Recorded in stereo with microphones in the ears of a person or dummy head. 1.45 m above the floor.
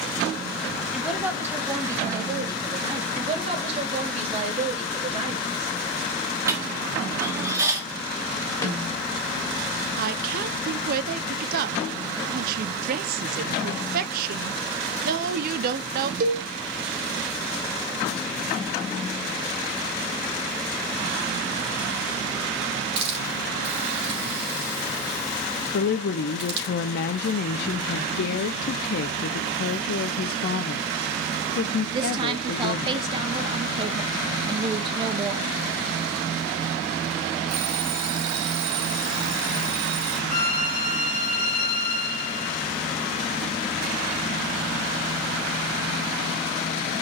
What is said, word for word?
Developed one desire Developed one desire I can't think where they pick it up, and she dresses in perfection. No, you don't know. The liberty which her imagination had dared to take with the character of his father. This time he fell face downward on the pavement and moved no more.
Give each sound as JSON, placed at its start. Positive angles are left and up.
{"t": 0.9, "sound": "a woman speaking", "side_deg": 0, "distance_m": 1.9}
{"t": 3.1, "sound": "a woman speaking", "side_deg": -35, "distance_m": 3.5}
{"t": 6.5, "sound": "a dropped coin", "side_deg": -20, "distance_m": 1.6}
{"t": 8.6, "sound": "a snare drum", "side_deg": 20, "distance_m": 2.5}
{"t": 10.0, "sound": "a woman speaking", "side_deg": -50, "distance_m": 0.8}
{"t": 16.2, "sound": "a cowbell", "side_deg": -45, "distance_m": 1.7}
{"t": 23.0, "sound": "a hiss", "side_deg": -30, "distance_m": 3.0}
{"t": 25.7, "sound": "a woman speaking", "side_deg": 55, "distance_m": 0.5}
{"t": 31.9, "sound": "a woman speaking", "side_deg": -25, "distance_m": 1.3}
{"t": 37.5, "sound": "an alarm clock", "side_deg": -40, "distance_m": 4.0}
{"t": 40.3, "sound": "a violin", "side_deg": 50, "distance_m": 2.0}